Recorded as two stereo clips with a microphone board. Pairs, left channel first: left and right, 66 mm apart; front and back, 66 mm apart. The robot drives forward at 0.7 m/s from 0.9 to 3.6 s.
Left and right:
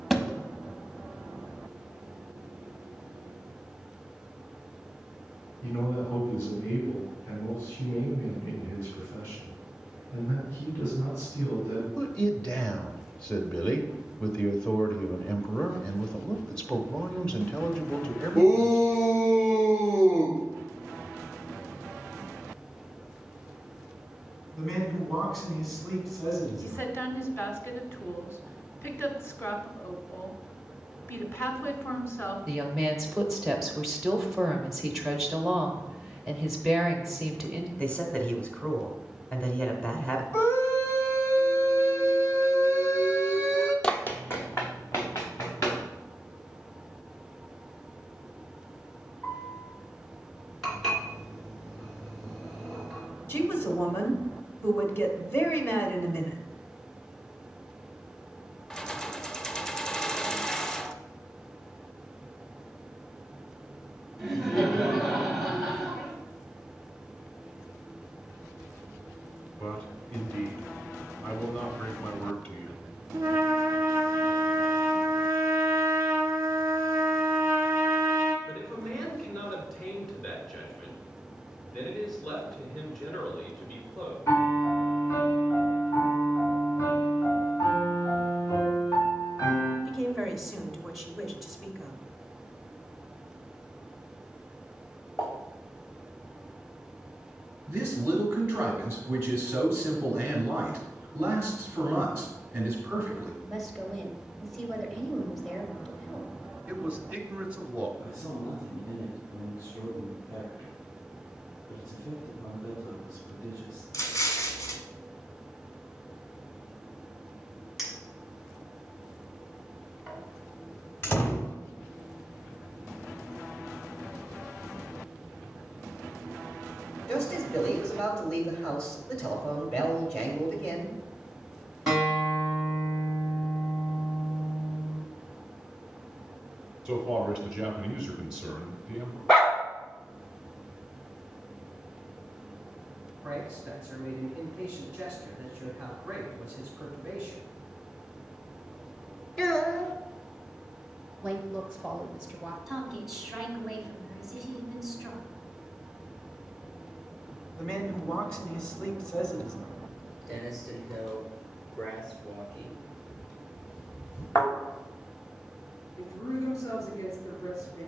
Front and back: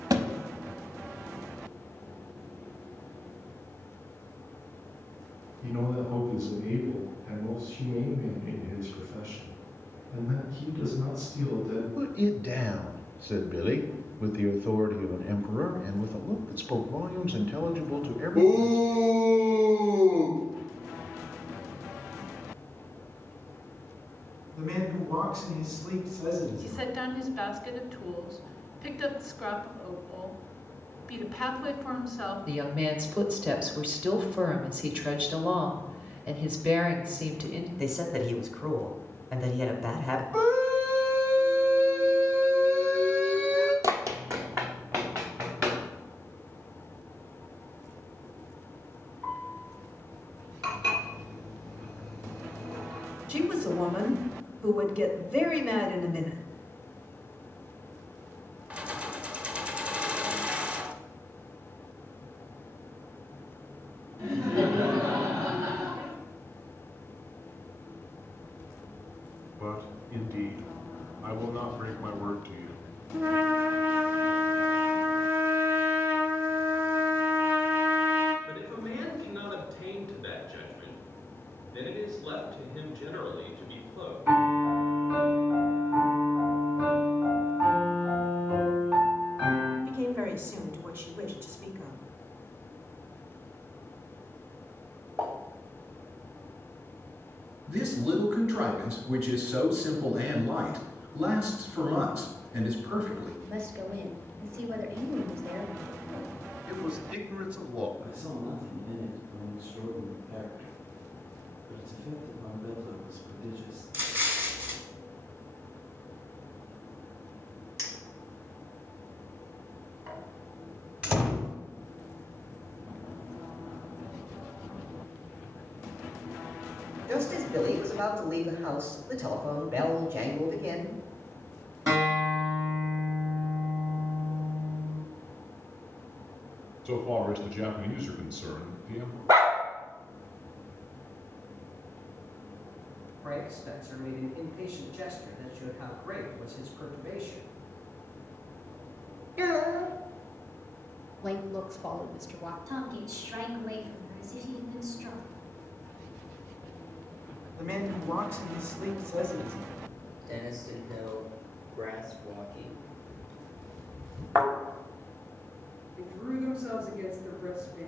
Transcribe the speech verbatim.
You know that hope is able and most humane in his profession, and that he does not steal a dead... Put it down, said Billy, with the authority of an emperor, and with a look that spoke volumes intelligible to everyone. Ooh! The man who walks in his sleep says it. He set down his basket of tools, picked up the scrap of opal, beat a pathway for himself. The young man's footsteps were still firm as he trudged along, and his bearing seemed to indicate... They said that he was cruel, and that he had a bad habit. She was a woman who would get very mad in a minute. But, indeed, I will not break my word to you. But if a man cannot obtain to that judgment, then it is left to him generally to be clothed. He came very soon to what she wished to speak of. This little contrivance, which is so simple and light, lasts for months and is perfectly... Let's go in and see whether anyone was there who could help. It was ignorance of law. I saw nothing in it of an extraordinary character, but its effect upon Belva was prodigious. Just as Billy was about to leave the house, the telephone bell jangled again. So far as the Japanese are concerned, the Emperor... Frank Spencer made an impatient gesture that showed how great was his perturbation. Blank looks followed Mister Watt. Tomkins shrank away from her as if he had been struck. The man who walks in his sleep says it is. Denniston Hill, grass walking. They threw themselves against the breastplate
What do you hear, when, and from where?
0.1 s a thud: straight behind, 0.7 m
5.6 s a man speaking: 145° left, 3.5 m
12.0 s a man speaking: 150° left, 1.0 m
18.4 s a shout: straight behind, 1.1 m
24.5 s a man speaking: 175° left, 3.5 m
26.6 s a woman speaking: 100° left, 1.0 m
32.5 s a woman speaking: 170° right, 0.9 m
37.8 s a man speaking: 100° left, 1.0 m
40.3 s a scream: 135° left, 1.5 m
43.8 s running footsteps: 160° left, 0.6 m; by 45.8 s 135° left, 3.5 m
49.2 s a piano: 160° left, 2.5 m
50.6 s dishes clattering: 175° left, 3 m
53.3 s a woman speaking: 120° left, 1.0 m
58.7 s keys jangling: 150° left, 0.5 m
64.2 s laughter: 175° left, 1.9 m
69.6 s a man speaking: 155° left, 1.3 m
73.1 s a trumpet: 125° right, 0.9 m
78.5 s a man speaking: 175° left, 3.5 m
84.3 s a piano: 130° left, 3 m
89.8 s a woman speaking: 170° right, 1.3 m
95.2 s a pop: 145° left, 3 m
97.7 s a man speaking: 145° right, 1.6 m
103.4 s a woman speaking: 175° left, 1.6 m
106.7 s a man speaking: 130° right, 0.9 m
108.0 s a man speaking: 130° left, 3.5 m
113.9 s an explosion: 125° left, 0.8 m
117.8 s a clink: straight behind, 1.8 m
121.0 s a door slam: 120° left, 1.3 m
127.1 s a man speaking: 155° left, 1.8 m
131.9 s a guitar: 170° right, 2.5 m
136.8 s a man speaking: 150° right, 1.0 m
139.3 s a dog barking: 170° left, 1.3 m
143.2 s a man speaking: 150° right, 1.6 m
149.4 s a child speaking: 165° left, 0.8 m
151.2 s a woman speaking: 85° right, 1.2 m
152.7 s a woman speaking: 175° right, 2.0 m
157.5 s a man speaking: 155° left, 1.2 m
159.8 s footsteps: 175° right, 3 m; by 164.2 s 150° left, 4.5 m
164.3 s a thud: 145° left, 3.5 m
166.0 s a woman speaking: 120° left, 2.5 m